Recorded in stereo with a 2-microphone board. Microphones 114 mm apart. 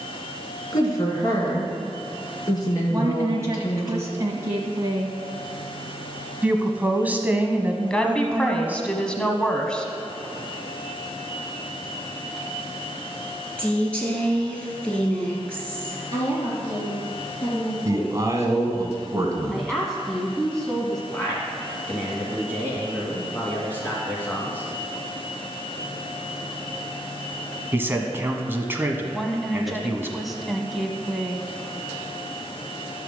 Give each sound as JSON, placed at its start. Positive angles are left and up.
{"t": 0.7, "sound": "a woman speaking", "side_deg": 35, "distance_m": 3.0}
{"t": 2.9, "sound": "a woman speaking", "side_deg": -25, "distance_m": 1.3}
{"t": 6.4, "sound": "a woman speaking", "side_deg": -15, "distance_m": 1.1}
{"t": 7.9, "sound": "a woman speaking", "side_deg": 10, "distance_m": 1.0}
{"t": 13.6, "sound": "a woman speaking", "side_deg": 10, "distance_m": 3.5}
{"t": 16.1, "sound": "a woman speaking", "side_deg": 65, "distance_m": 4.0}
{"t": 17.9, "sound": "a man speaking", "side_deg": -30, "distance_m": 1.9}
{"t": 19.5, "sound": "a woman speaking", "side_deg": 5, "distance_m": 1.2}
{"t": 21.1, "sound": "a man speaking", "side_deg": 15, "distance_m": 1.9}
{"t": 27.7, "sound": "a man speaking", "side_deg": -20, "distance_m": 1.2}
{"t": 29.1, "sound": "a woman speaking", "side_deg": 0, "distance_m": 1.0}